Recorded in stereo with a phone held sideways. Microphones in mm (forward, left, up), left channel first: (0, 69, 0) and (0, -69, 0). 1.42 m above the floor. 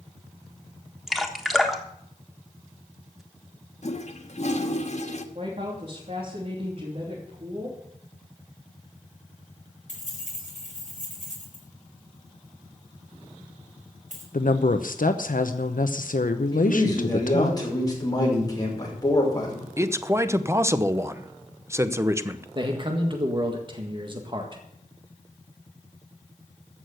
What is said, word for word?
Wipe out this fascinating genetic pool. The number of steps has no necessary relation to the time to reach the mining camp by bore pilot. It's quite a possible one, said Sir Richmond. They had come into the world at ten years apart.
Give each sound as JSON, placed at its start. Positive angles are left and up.
{"t": 1.1, "sound": "dripping", "side_deg": 0, "distance_m": 1.4}
{"t": 3.8, "sound": "a toilet flushing", "side_deg": 55, "distance_m": 1.2}
{"t": 5.3, "sound": "a woman speaking", "side_deg": -50, "distance_m": 3.0}
{"t": 9.9, "sound": "keys jangling", "side_deg": -70, "distance_m": 5.0}
{"t": 14.3, "sound": "a woman speaking", "side_deg": 75, "distance_m": 0.8}
{"t": 16.5, "sound": "a man speaking", "side_deg": 30, "distance_m": 6.0}
{"t": 19.8, "sound": "a man speaking", "side_deg": -20, "distance_m": 0.8}
{"t": 22.6, "sound": "a man speaking", "side_deg": -35, "distance_m": 1.7}